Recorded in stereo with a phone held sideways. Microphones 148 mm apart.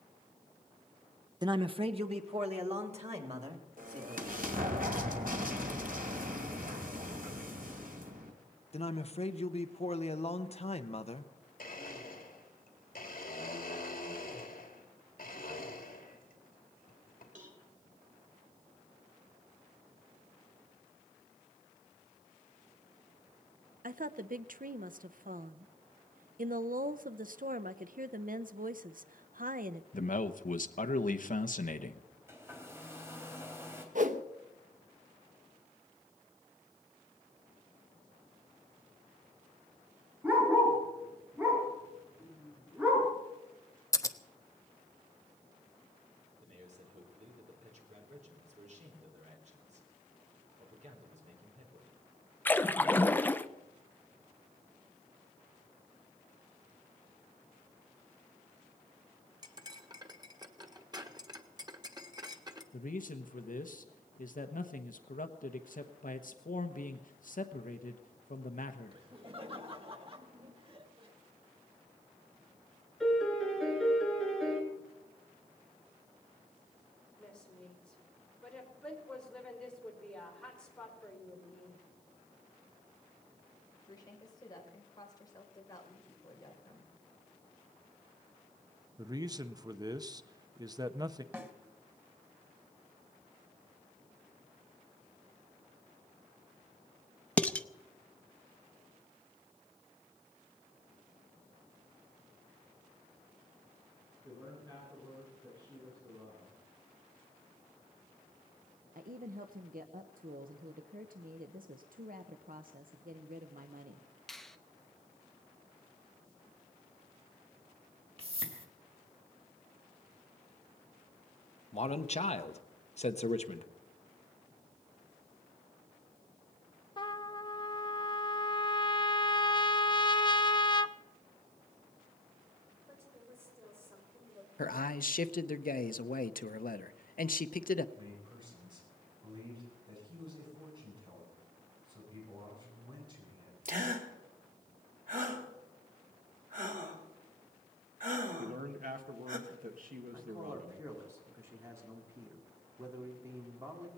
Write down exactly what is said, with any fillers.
Then I'm afraid you'll be poorly a long time, Mother. Then I'm afraid you'll be poorly a long time, Mother. I thought the big tree must have fallen. In the lulls of the storm, I could hear the men's voices, high in it. The mouth was utterly fascinating. The reason for this is that nothing is corrupted except by its form being separated from the matter. Miss Meads, but if Flint was living, this would be a hot spot for you and me. Grushenka stood up and crossed herself devoutly before Yevgeny. The reason for this is that nothing... I even helped him get up tools until it occurred to me that this was too rapid a process of getting rid of my money. Modern child, said Sir Richmond. Her eyes shifted their gaze away to her letter, and she picked it up. Many persons believed that he was a fortune teller, so people often went to him. We learned afterward that she was I the call her Peerless because she has no peer, whether it be in bodily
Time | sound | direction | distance
1.4 | a man speaking | 30° right (ahead or behind) | 0.5 m
3.8 | an explosion | 70° right (ahead or behind) | 2.5 m
8.7 | a man speaking | 45° left (ahead or behind) | 1.0 m
11.6 | a blender | 70° left (ahead or behind) | 3 m
17.4 | a cowbell | 60° right (ahead or behind) | 1.9 m
23.8 | a woman speaking | 70° right (ahead or behind) | 0.6 m
29.9 | a man speaking | 65° left (ahead or behind) | 1.0 m
32.3 | a hair dryer | 15° right (ahead or behind) | 3 m
34.0 | a whoosh | 60° right (ahead or behind) | 1.0 m
40.2 | a dog barking | 10° right (ahead or behind) | 7 m
43.9 | scissors | 20° left (ahead or behind) | 0.8 m
46.4 | a man speaking | 50° right (ahead or behind) | 4 m
52.5 | a splash | 15° left (ahead or behind) | 0.7 m
59.4 | cutlery clinking | 25° right (ahead or behind) | 1.2 m
62.7 | a man speaking | 65° left (ahead or behind) | 1.1 m
68.9 | laughter | 40° right (ahead or behind) | 1.9 m
73.0 | a piano | centre (ahead or behind) | 3.5 m
77.2 | a woman speaking | 5° left (ahead or behind) | 4 m
83.9 | a woman speaking | 25° left (ahead or behind) | 4 m
89.0 | a man speaking | 25° right (ahead or behind) | 0.7 m
91.3 | a snare drum | 15° right (ahead or behind) | 1.5 m
97.4 | dishes clattering | 10° left (ahead or behind) | 0.6 m
104.2 | a man speaking | 30° right (ahead or behind) | 9 m
109.0 | a woman speaking | 70° right (ahead or behind) | 0.9 m
114.3 | a finger snap | centre (ahead or behind) | 0.9 m
118.2 | a whoosh | 40° right (ahead or behind) | 1.9 m
121.7 | a man speaking | 50° left (ahead or behind) | 0.9 m
127.0 | a trumpet | 30° left (ahead or behind) | 0.5 m
132.9 | a woman speaking | 15° right (ahead or behind) | 6 m
134.6 | a man speaking | 70° left (ahead or behind) | 0.6 m
137.9 | a man speaking | 35° right (ahead or behind) | 8 m
143.7 | a gasp | 65° right (ahead or behind) | 2.5 m
148.4 | a man speaking | 70° right (ahead or behind) | 1.9 m
150.1 | a man speaking | 20° right (ahead or behind) | 4 m